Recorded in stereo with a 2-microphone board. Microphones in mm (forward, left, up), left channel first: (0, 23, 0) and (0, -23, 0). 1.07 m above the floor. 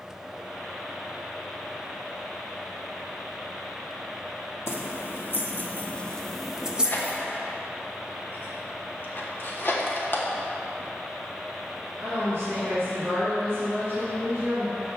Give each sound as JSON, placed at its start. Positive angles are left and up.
{"t": 4.7, "sound": "keys jangling", "side_deg": 65, "distance_m": 1.0}
{"t": 6.8, "sound": "tearing paper", "side_deg": 50, "distance_m": 1.1}
{"t": 12.0, "sound": "a woman speaking", "side_deg": -50, "distance_m": 2.5}